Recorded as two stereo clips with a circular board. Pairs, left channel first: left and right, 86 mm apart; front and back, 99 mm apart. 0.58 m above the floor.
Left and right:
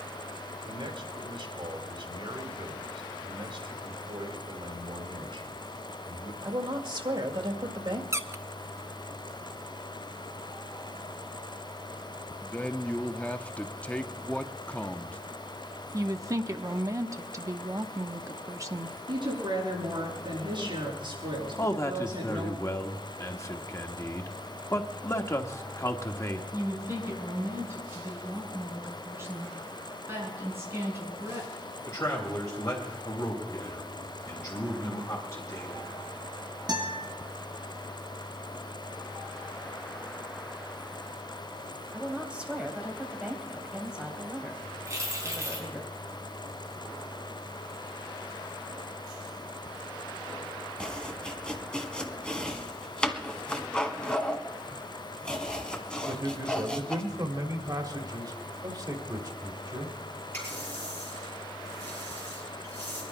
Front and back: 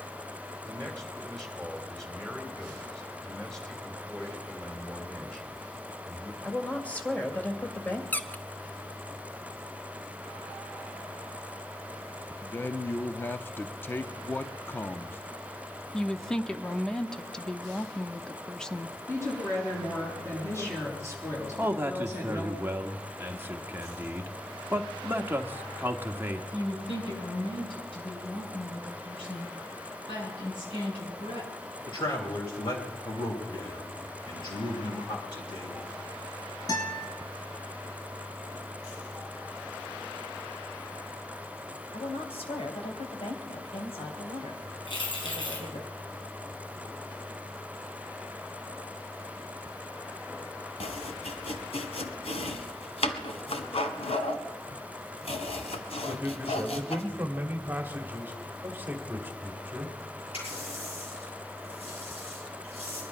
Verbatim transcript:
The next witness called is Mary Billings, domestic employee of the Leavenworth Mansion. I will not swear that I put the bank. Then you'll have to take what comes. You would think it romantic to be walking with a person. He took rather more than his share of the spoils. All that is very well, answered Candide. But let us cultivate. You would think it romantic to be walking with a person, fat and scant of breath. The travelers let a rope in and drew him up to David. I will not swear that I put the banknote inside the letter. It is evident from many passages of sacred scripture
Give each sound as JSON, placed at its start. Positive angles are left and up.
{"t": 0.7, "sound": "a man speaking", "azimuth_deg": -85, "distance_m": 3.0}
{"t": 6.4, "sound": "a woman speaking", "azimuth_deg": -75, "distance_m": 2.0}
{"t": 8.1, "sound": "a squeak", "azimuth_deg": -60, "distance_m": 0.6}
{"t": 12.4, "sound": "a man speaking", "azimuth_deg": 35, "distance_m": 0.7}
{"t": 15.9, "sound": "a woman speaking", "azimuth_deg": -75, "distance_m": 0.7}
{"t": 19.1, "sound": "a woman speaking", "azimuth_deg": -60, "distance_m": 7.0}
{"t": 21.6, "sound": "a man speaking", "azimuth_deg": 120, "distance_m": 1.2}
{"t": 26.5, "sound": "a woman speaking", "azimuth_deg": -30, "distance_m": 7.0}
{"t": 31.9, "sound": "a man speaking", "azimuth_deg": 35, "distance_m": 3.5}
{"t": 36.7, "sound": "a guitar", "azimuth_deg": -55, "distance_m": 5.5}
{"t": 41.9, "sound": "a woman speaking", "azimuth_deg": -10, "distance_m": 3.5}
{"t": 44.9, "sound": "keys jangling", "azimuth_deg": -35, "distance_m": 5.0}
{"t": 50.8, "sound": "chopping", "azimuth_deg": 10, "distance_m": 1.4}
{"t": 56.0, "sound": "a man speaking", "azimuth_deg": -115, "distance_m": 1.7}
{"t": 60.3, "sound": "a running tap", "azimuth_deg": 20, "distance_m": 7.0}